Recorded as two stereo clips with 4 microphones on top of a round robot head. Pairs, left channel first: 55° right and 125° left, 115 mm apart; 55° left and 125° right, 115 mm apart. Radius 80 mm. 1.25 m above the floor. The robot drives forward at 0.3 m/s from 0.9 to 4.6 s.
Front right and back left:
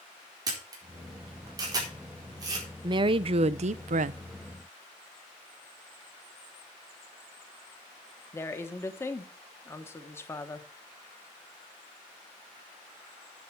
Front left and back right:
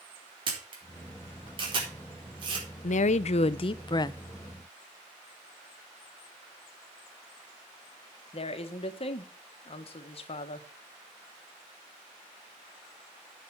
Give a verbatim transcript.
Mary drew a deep breath. "There isn't a thing," answered his father.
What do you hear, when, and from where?
0.5 s a camera shutter: 175° right, 4 m
2.8 s a woman speaking: 70° left, 0.6 m; by 4.2 s 115° left, 0.6 m
8.3 s a woman speaking: 15° left, 1.3 m